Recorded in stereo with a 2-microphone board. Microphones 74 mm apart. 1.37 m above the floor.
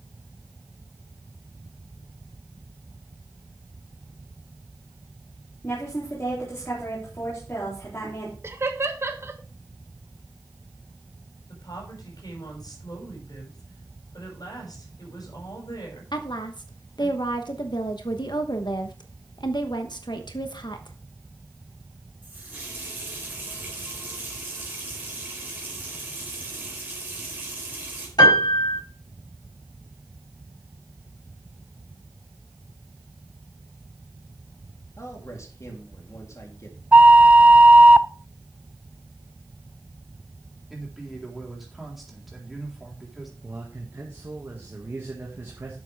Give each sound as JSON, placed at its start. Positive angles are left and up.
{"t": 5.6, "sound": "a woman speaking", "side_deg": 40, "distance_m": 3.5}
{"t": 8.4, "sound": "laughter", "side_deg": -35, "distance_m": 1.7}
{"t": 11.5, "sound": "a woman speaking", "side_deg": 65, "distance_m": 6.0}
{"t": 16.1, "sound": "a woman speaking", "side_deg": 80, "distance_m": 1.1}
{"t": 22.2, "sound": "a running tap", "side_deg": -25, "distance_m": 4.0}
{"t": 28.2, "sound": "a piano", "side_deg": 70, "distance_m": 5.5}
{"t": 35.0, "sound": "a man speaking", "side_deg": 45, "distance_m": 3.5}
{"t": 36.9, "sound": "a flute", "side_deg": -20, "distance_m": 0.5}
{"t": 40.7, "sound": "a man speaking", "side_deg": 0, "distance_m": 4.0}
{"t": 43.4, "sound": "a man speaking", "side_deg": -30, "distance_m": 2.0}